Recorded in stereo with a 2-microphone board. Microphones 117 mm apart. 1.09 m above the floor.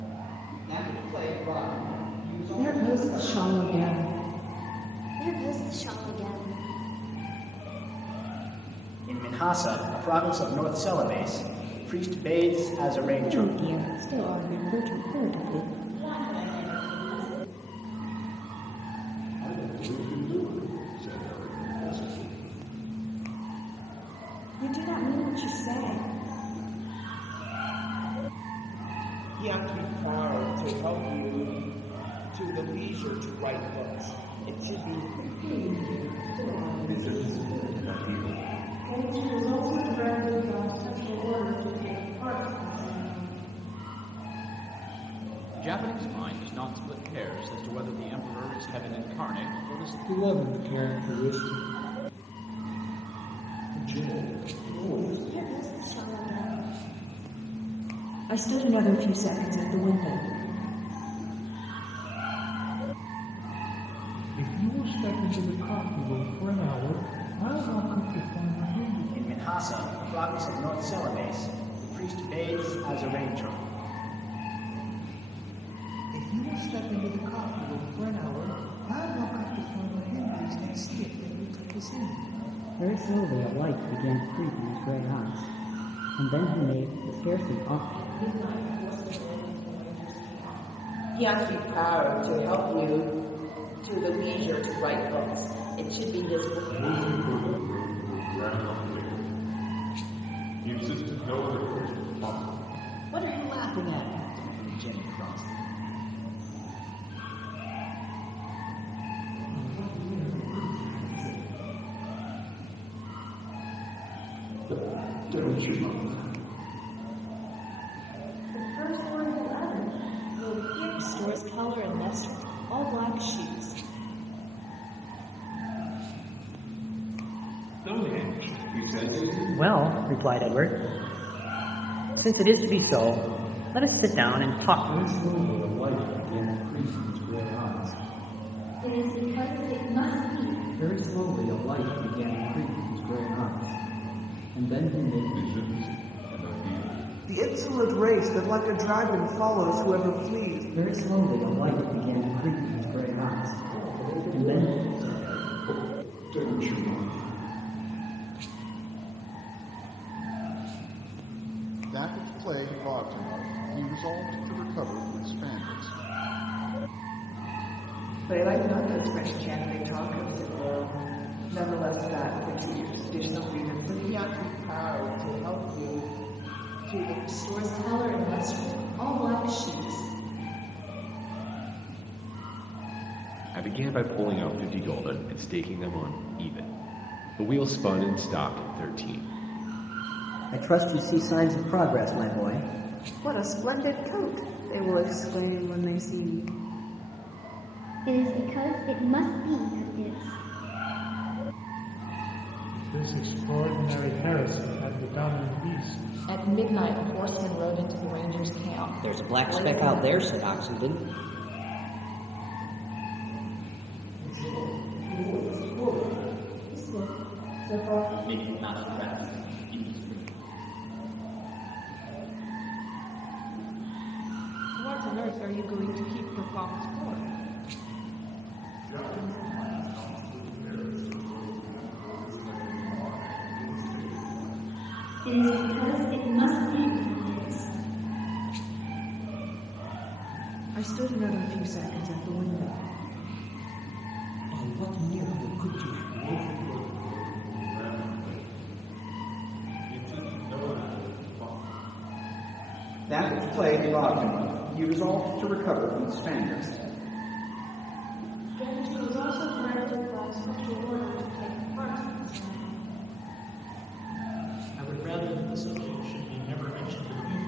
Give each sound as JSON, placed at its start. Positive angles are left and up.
{"t": 0.7, "sound": "a man speaking", "side_deg": -80, "distance_m": 3.5}
{"t": 2.6, "sound": "a woman speaking", "side_deg": -15, "distance_m": 0.9}
{"t": 5.2, "sound": "a woman speaking", "side_deg": 5, "distance_m": 1.7}
{"t": 9.1, "sound": "a man speaking", "side_deg": -5, "distance_m": 1.4}
{"t": 13.0, "sound": "a woman speaking", "side_deg": -65, "distance_m": 0.7}
{"t": 16.0, "sound": "a woman speaking", "side_deg": -85, "distance_m": 3.5}
{"t": 19.4, "sound": "a man speaking", "side_deg": 45, "distance_m": 2.5}
{"t": 24.6, "sound": "a woman speaking", "side_deg": 55, "distance_m": 1.3}
{"t": 29.4, "sound": "a woman speaking", "side_deg": -80, "distance_m": 1.0}
{"t": 35.2, "sound": "a woman speaking", "side_deg": -75, "distance_m": 4.5}
{"t": 36.9, "sound": "a man speaking", "side_deg": -25, "distance_m": 1.9}
{"t": 38.8, "sound": "a woman speaking", "side_deg": -25, "distance_m": 3.5}
{"t": 45.6, "sound": "a man speaking", "side_deg": -10, "distance_m": 0.7}
{"t": 50.1, "sound": "a man speaking", "side_deg": 65, "distance_m": 0.7}
{"t": 53.7, "sound": "a man speaking", "side_deg": 70, "distance_m": 1.7}
{"t": 55.3, "sound": "a woman speaking", "side_deg": 80, "distance_m": 1.1}
{"t": 58.3, "sound": "a woman speaking", "side_deg": 60, "distance_m": 1.3}
{"t": 64.4, "sound": "a man speaking", "side_deg": 50, "distance_m": 0.7}
{"t": 69.1, "sound": "a man speaking", "side_deg": 5, "distance_m": 1.9}
{"t": 76.1, "sound": "a man speaking", "side_deg": -30, "distance_m": 1.3}
{"t": 82.8, "sound": "a man speaking", "side_deg": 70, "distance_m": 0.5}
{"t": 87.9, "sound": "a woman speaking", "side_deg": -70, "distance_m": 4.5}
{"t": 91.2, "sound": "a woman speaking", "side_deg": 50, "distance_m": 1.4}
{"t": 96.7, "sound": "a man speaking", "side_deg": 45, "distance_m": 2.5}
{"t": 103.1, "sound": "a man speaking", "side_deg": 35, "distance_m": 0.8}
{"t": 109.5, "sound": "a man speaking", "side_deg": 55, "distance_m": 3.5}
{"t": 114.7, "sound": "a man speaking", "side_deg": -55, "distance_m": 3.0}
{"t": 118.5, "sound": "a woman speaking", "side_deg": 45, "distance_m": 2.0}
{"t": 121.0, "sound": "a woman speaking", "side_deg": -75, "distance_m": 0.8}
{"t": 127.8, "sound": "a man speaking", "side_deg": -15, "distance_m": 1.8}
{"t": 129.5, "sound": "a man speaking", "side_deg": -15, "distance_m": 0.7}
{"t": 134.9, "sound": "a man speaking", "side_deg": -75, "distance_m": 1.7}
{"t": 138.8, "sound": "a woman speaking", "side_deg": 70, "distance_m": 4.5}
{"t": 140.8, "sound": "a man speaking", "side_deg": 55, "distance_m": 1.5}
{"t": 145.3, "sound": "a man speaking", "side_deg": 45, "distance_m": 1.7}
{"t": 147.3, "sound": "a woman speaking", "side_deg": -25, "distance_m": 1.1}
{"t": 150.8, "sound": "a man speaking", "side_deg": -80, "distance_m": 1.2}
{"t": 153.7, "sound": "a man speaking", "side_deg": -50, "distance_m": 2.5}
{"t": 155.7, "sound": "a man speaking", "side_deg": 85, "distance_m": 2.5}
{"t": 161.9, "sound": "a man speaking", "side_deg": -40, "distance_m": 0.6}
{"t": 168.3, "sound": "a woman speaking", "side_deg": 15, "distance_m": 2.0}
{"t": 174.1, "sound": "a woman speaking", "side_deg": -40, "distance_m": 0.9}
{"t": 177.2, "sound": "a woman speaking", "side_deg": 5, "distance_m": 4.0}
{"t": 183.5, "sound": "a man speaking", "side_deg": 10, "distance_m": 0.6}
{"t": 190.5, "sound": "a man speaking", "side_deg": 30, "distance_m": 0.6}
{"t": 193.2, "sound": "a woman speaking", "side_deg": 25, "distance_m": 0.8}
{"t": 198.1, "sound": "a woman speaking", "side_deg": -75, "distance_m": 0.6}
{"t": 202.9, "sound": "a man speaking", "side_deg": 50, "distance_m": 0.9}
{"t": 206.3, "sound": "a woman speaking", "side_deg": 45, "distance_m": 1.1}
{"t": 209.0, "sound": "a man speaking", "side_deg": -60, "distance_m": 0.6}
{"t": 214.2, "sound": "a man speaking", "side_deg": 30, "distance_m": 4.5}
{"t": 216.7, "sound": "a woman speaking", "side_deg": 25, "distance_m": 1.3}
{"t": 218.1, "sound": "a man speaking", "side_deg": -45, "distance_m": 1.6}
{"t": 224.8, "sound": "a woman speaking", "side_deg": 10, "distance_m": 1.2}
{"t": 228.8, "sound": "a man speaking", "side_deg": 35, "distance_m": 4.5}
{"t": 235.2, "sound": "a woman speaking", "side_deg": -75, "distance_m": 4.0}
{"t": 240.8, "sound": "a woman speaking", "side_deg": 5, "distance_m": 1.0}
{"t": 244.5, "sound": "a man speaking", "side_deg": 55, "distance_m": 1.3}
{"t": 246.1, "sound": "a man speaking", "side_deg": -65, "distance_m": 1.5}
{"t": 253.1, "sound": "a man speaking", "side_deg": 0, "distance_m": 1.2}
{"t": 258.6, "sound": "a woman speaking", "side_deg": 10, "distance_m": 4.5}
{"t": 264.8, "sound": "a man speaking", "side_deg": 0, "distance_m": 3.0}